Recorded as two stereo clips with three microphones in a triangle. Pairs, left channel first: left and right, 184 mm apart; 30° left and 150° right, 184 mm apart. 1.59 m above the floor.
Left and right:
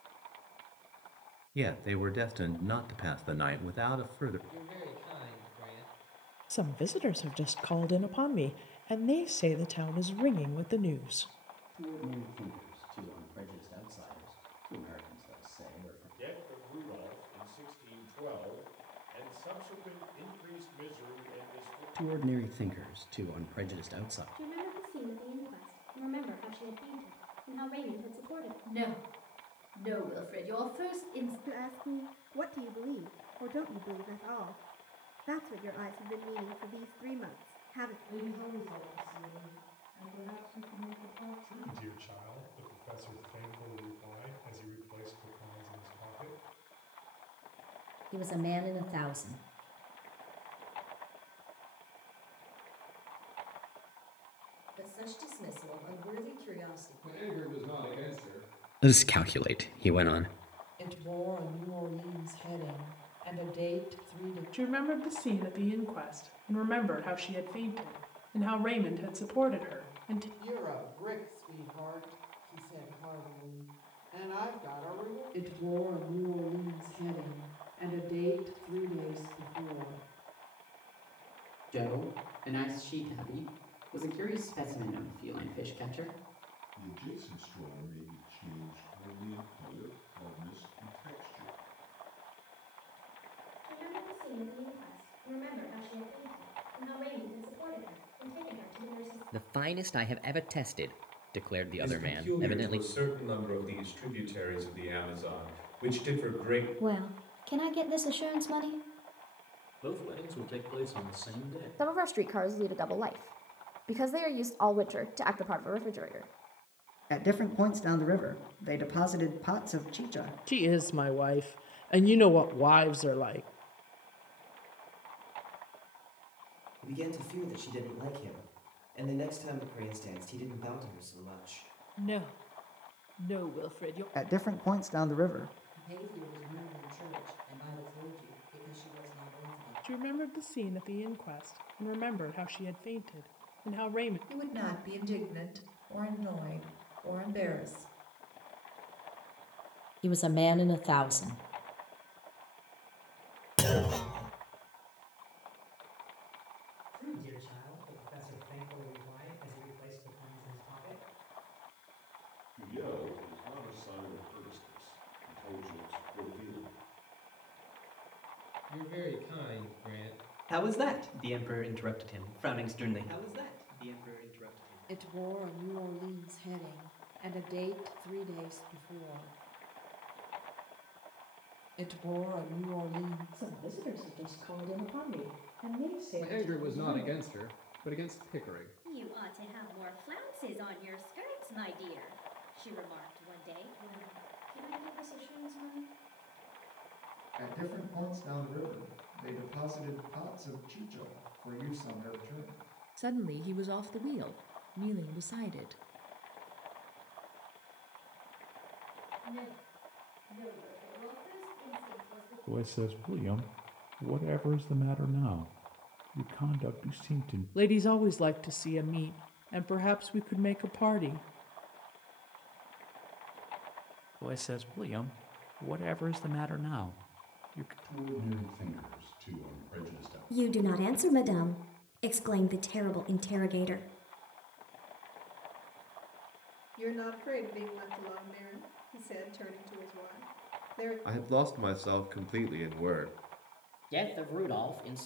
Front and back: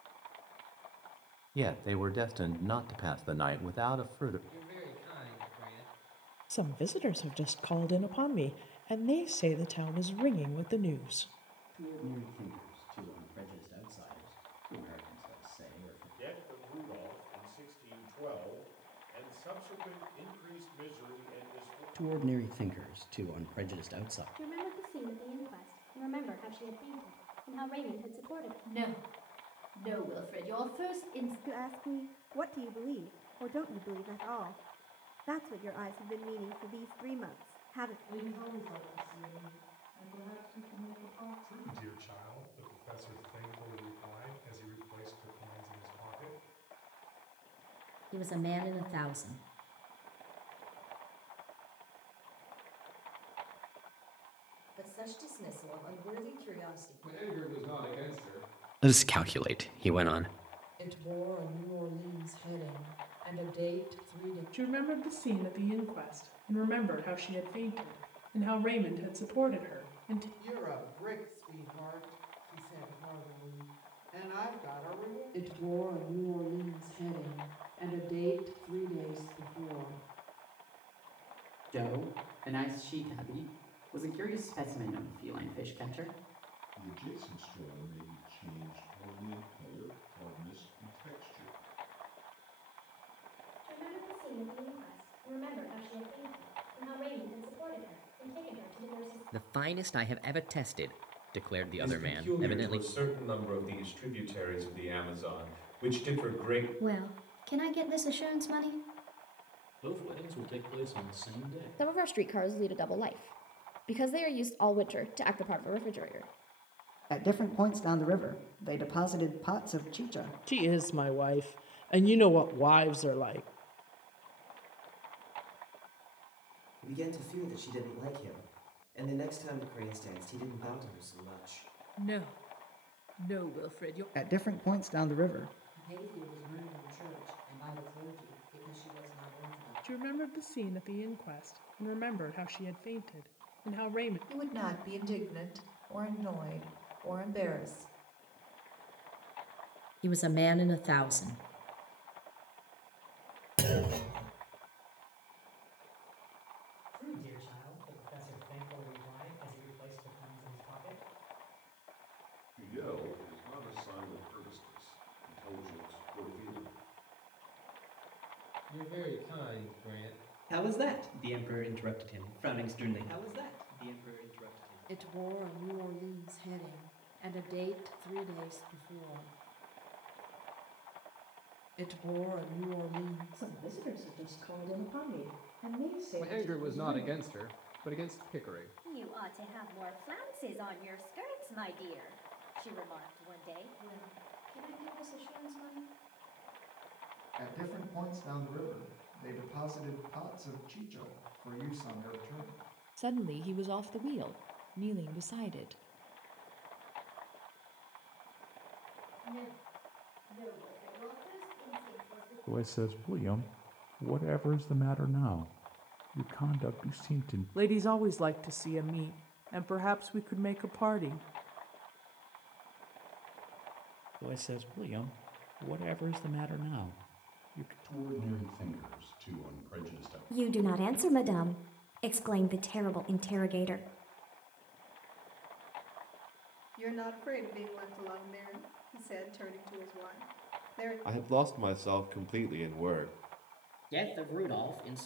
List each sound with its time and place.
1.6 s a man speaking: 80° right, 0.8 m
4.5 s a man speaking: 145° right, 5.5 m
6.5 s a woman speaking: 60° left, 0.6 m
11.7 s a man speaking: 155° right, 3 m
16.2 s a man speaking: 120° right, 5 m
21.9 s a man speaking: 110° right, 0.9 m
24.4 s a woman speaking: 65° right, 2.0 m
28.6 s a woman speaking: 100° right, 4.5 m
31.5 s a woman speaking: 75° right, 0.8 m
38.1 s a woman speaking: 90° right, 8.5 m
41.4 s a man speaking: 135° right, 7 m
48.1 s a woman speaking: 130° right, 1.0 m
54.8 s a woman speaking: 115° right, 5 m
57.0 s a man speaking: 120° right, 8 m
58.8 s a man speaking: 120° left, 0.6 m
60.8 s a woman speaking: 150° left, 5.5 m
64.5 s a woman speaking: straight behind, 3 m
70.4 s a woman speaking: 145° right, 5.5 m
75.3 s a woman speaking: 85° right, 3.5 m
81.7 s a man speaking: 130° left, 4 m
86.8 s a man speaking: 90° right, 10 m
93.6 s a woman speaking: 90° right, 6 m
99.3 s a man speaking: 130° right, 0.5 m
101.8 s a man speaking: 105° right, 6 m
106.8 s a woman speaking: 150° right, 1.4 m
109.8 s a man speaking: 165° left, 4.5 m
111.8 s a woman speaking: 15° right, 0.8 m
117.1 s a man speaking: 95° left, 1.6 m
120.5 s a woman speaking: 60° left, 0.5 m
126.8 s a man speaking: 130° right, 5.5 m
132.0 s a woman speaking: 40° left, 0.8 m
134.2 s a man speaking: 20° left, 0.7 m
135.8 s a woman speaking: 120° right, 8 m
139.8 s a woman speaking: 55° left, 0.7 m
144.3 s a woman speaking: 80° right, 3.5 m
150.0 s a woman speaking: 35° left, 0.9 m
153.6 s a clunk: straight behind, 0.6 m
156.9 s a man speaking: 95° right, 7.5 m
162.6 s a man speaking: 140° right, 8.5 m
168.7 s a man speaking: 85° right, 8 m
170.5 s a man speaking: straight behind, 3.5 m
173.1 s a man speaking: 110° right, 4 m
174.9 s a woman speaking: 130° right, 1.8 m
181.8 s a woman speaking: 155° right, 2 m
183.3 s a woman speaking: 130° right, 3 m
186.2 s a man speaking: 125° left, 1.0 m
188.8 s a woman speaking: 70° right, 2 m
193.8 s a woman speaking: 110° right, 9 m
197.4 s a man speaking: 115° right, 9.5 m
203.0 s a woman speaking: 95° right, 0.7 m
209.2 s a woman speaking: 100° right, 8.5 m
212.5 s a man speaking: 45° right, 0.5 m
217.6 s a woman speaking: 135° left, 0.5 m
224.2 s a man speaking: straight behind, 0.7 m
227.8 s a man speaking: 85° right, 4 m
230.3 s a woman speaking: 110° left, 1.4 m
236.8 s a woman speaking: 115° left, 3 m
241.1 s a man speaking: 100° right, 1.0 m
243.9 s a man speaking: 55° left, 2.5 m